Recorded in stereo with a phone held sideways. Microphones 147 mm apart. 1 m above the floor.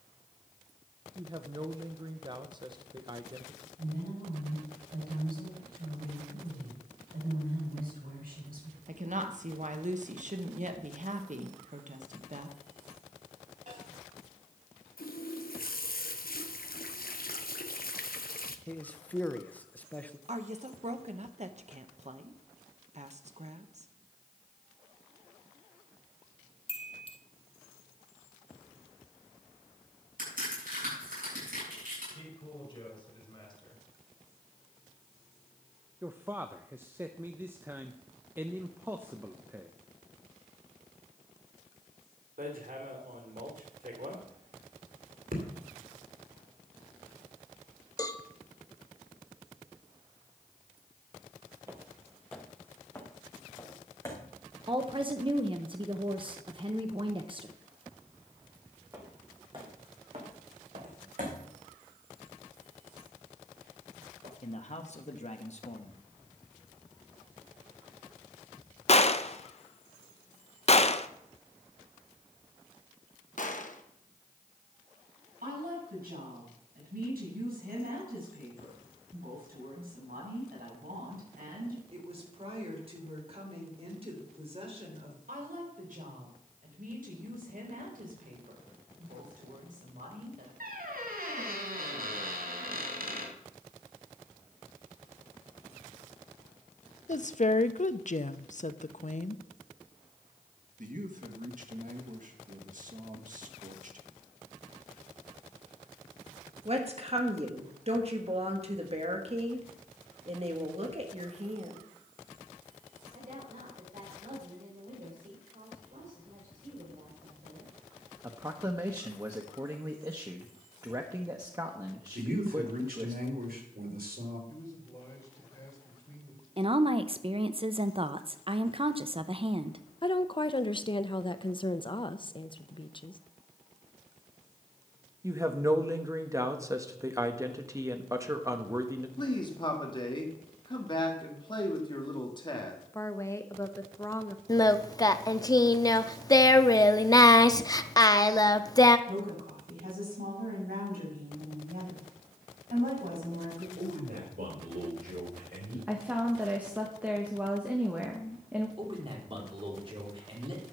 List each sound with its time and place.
1.1 s a woman speaking: 30° right (ahead or behind), 0.9 m
3.8 s a woman speaking: 85° right, 7.5 m
8.9 s a woman speaking: 55° right (ahead or behind), 1.0 m
13.7 s a snare drum: 55° right (ahead or behind), 7 m
15.0 s a running tap: 85° left, 0.9 m
18.7 s a man speaking: 10° left (ahead or behind), 0.6 m
20.3 s a woman speaking: 50° right (ahead or behind), 0.8 m
26.7 s a chime: 40° left (ahead or behind), 1.0 m
30.2 s a crack: 70° right (ahead or behind), 7.5 m
32.1 s a man speaking: 35° left (ahead or behind), 5 m
36.0 s a man speaking: 15° right (ahead or behind), 0.6 m
42.4 s hammering: 70° right (ahead or behind), 2.5 m
48.0 s a cowbell: 25° left (ahead or behind), 0.8 m
51.7 s footsteps: 20° right (ahead or behind), 1.0 m; by 54.2 s 20° left (ahead or behind), 3.5 m
54.7 s a woman speaking: 35° right (ahead or behind), 0.8 m
58.9 s footsteps: 20° right (ahead or behind), 3 m; by 64.3 s 80° right, 6.5 m
64.4 s a man speaking: 50° left (ahead or behind), 1.0 m
68.9 s a gunshot: 45° left (ahead or behind), 0.6 m
73.4 s a gunshot: 60° left (ahead or behind), 1.1 m
75.4 s a woman speaking: 85° right, 7 m
81.9 s a woman speaking: 40° right (ahead or behind), 3.5 m
85.3 s a woman speaking: 65° right (ahead or behind), 4 m
90.6 s a squeak: 75° right (ahead or behind), 2.5 m
97.1 s a woman speaking: 55° left (ahead or behind), 0.6 m
100.8 s a man speaking: 60° right (ahead or behind), 1.7 m
106.7 s a woman speaking: 45° right (ahead or behind), 1.6 m
113.1 s a woman speaking: 60° right (ahead or behind), 4 m
118.2 s a man speaking: 25° right (ahead or behind), 0.9 m
122.2 s a man speaking: 85° right, 3 m
124.5 s a man speaking: 25° left (ahead or behind), 3.5 m
126.6 s a woman speaking: 40° right (ahead or behind), 0.7 m
130.0 s a woman speaking: 35° left (ahead or behind), 0.7 m
135.2 s a woman speaking: 20° right (ahead or behind), 1.3 m
139.2 s a man speaking: 30° left (ahead or behind), 1.5 m
142.9 s a woman speaking: 20° left (ahead or behind), 0.9 m
144.5 s singing: 25° left (ahead or behind), 0.5 m
149.1 s a woman speaking: 85° right, 7 m
153.8 s a man speaking: 85° right, 4.5 m
155.9 s a woman speaking: 10° right (ahead or behind), 1.2 m
158.8 s a man speaking: 35° right (ahead or behind), 3 m